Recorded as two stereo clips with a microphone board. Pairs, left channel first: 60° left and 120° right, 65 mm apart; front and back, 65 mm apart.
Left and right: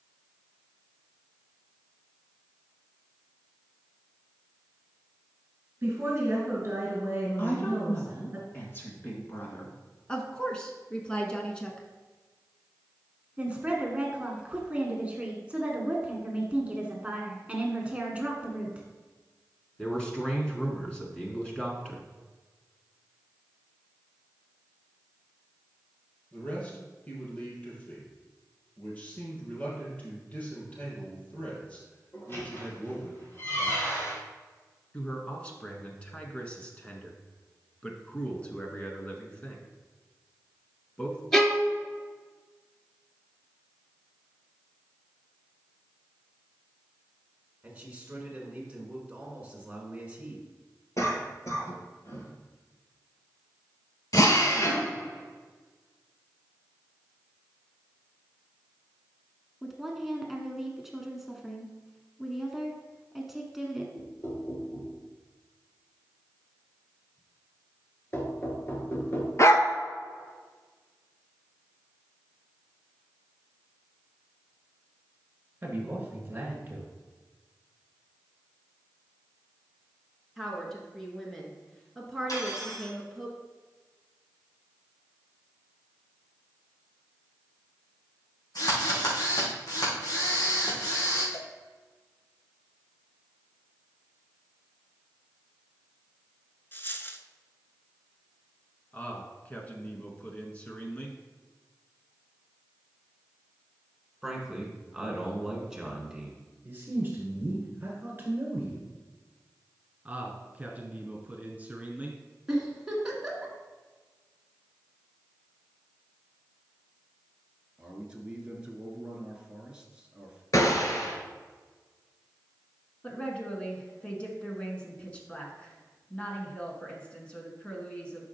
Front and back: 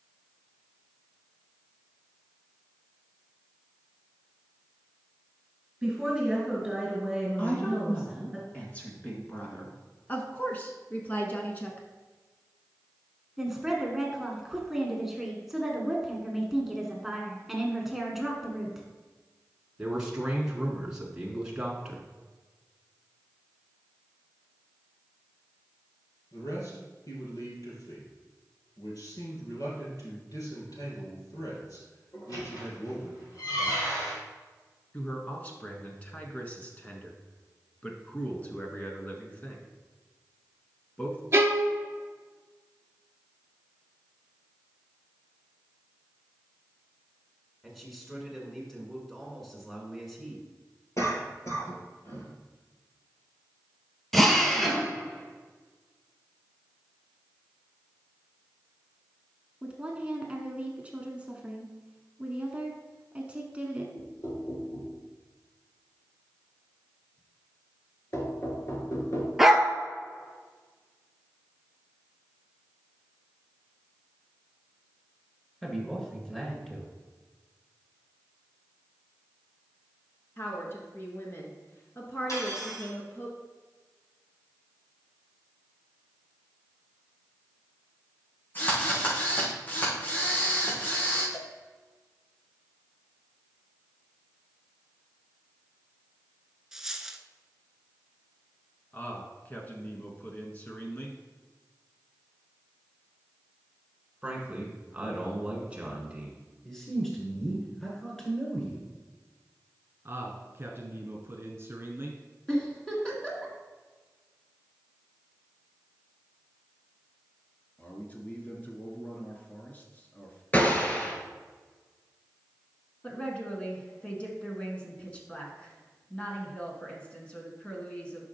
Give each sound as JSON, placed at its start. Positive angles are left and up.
{"t": 5.8, "sound": "a woman speaking", "azimuth_deg": -95, "distance_m": 1.8}
{"t": 7.4, "sound": "a woman speaking", "azimuth_deg": 45, "distance_m": 1.9}
{"t": 10.1, "sound": "a woman speaking", "azimuth_deg": 5, "distance_m": 1.1}
{"t": 13.4, "sound": "a woman speaking", "azimuth_deg": -105, "distance_m": 1.3}
{"t": 19.8, "sound": "a man speaking", "azimuth_deg": 120, "distance_m": 1.5}
{"t": 26.3, "sound": "a man speaking", "azimuth_deg": -5, "distance_m": 3.0}
{"t": 32.1, "sound": "a squeak", "azimuth_deg": 10, "distance_m": 3.5}
{"t": 34.9, "sound": "a man speaking", "azimuth_deg": 20, "distance_m": 1.2}
{"t": 41.3, "sound": "a violin", "azimuth_deg": 140, "distance_m": 1.0}
{"t": 47.6, "sound": "a man speaking", "azimuth_deg": -85, "distance_m": 1.8}
{"t": 51.0, "sound": "a cough", "azimuth_deg": 30, "distance_m": 3.0}
{"t": 54.1, "sound": "a drill", "azimuth_deg": 85, "distance_m": 1.2}
{"t": 59.6, "sound": "a woman speaking", "azimuth_deg": 160, "distance_m": 1.1}
{"t": 64.0, "sound": "knocking", "azimuth_deg": 15, "distance_m": 1.1}
{"t": 69.4, "sound": "a dog barking", "azimuth_deg": 95, "distance_m": 0.8}
{"t": 75.6, "sound": "a man speaking", "azimuth_deg": -75, "distance_m": 2.0}
{"t": 80.4, "sound": "a woman speaking", "azimuth_deg": -25, "distance_m": 1.4}
{"t": 82.3, "sound": "cutlery clinking", "azimuth_deg": 35, "distance_m": 2.5}
{"t": 88.5, "sound": "a drill", "azimuth_deg": 60, "distance_m": 3.0}
{"t": 91.3, "sound": "a cowbell", "azimuth_deg": 25, "distance_m": 1.2}
{"t": 96.7, "sound": "a dropped coin", "azimuth_deg": 100, "distance_m": 0.6}
{"t": 98.9, "sound": "a man speaking", "azimuth_deg": 20, "distance_m": 1.2}
{"t": 104.2, "sound": "a man speaking", "azimuth_deg": 170, "distance_m": 1.6}
{"t": 106.7, "sound": "a man speaking", "azimuth_deg": -80, "distance_m": 1.7}
{"t": 110.0, "sound": "a man speaking", "azimuth_deg": -170, "distance_m": 1.4}
{"t": 112.5, "sound": "a giggle", "azimuth_deg": -50, "distance_m": 1.7}
{"t": 117.8, "sound": "a man speaking", "azimuth_deg": -50, "distance_m": 1.4}
{"t": 120.5, "sound": "a gunshot", "azimuth_deg": 60, "distance_m": 1.1}
{"t": 123.0, "sound": "a woman speaking", "azimuth_deg": 30, "distance_m": 1.4}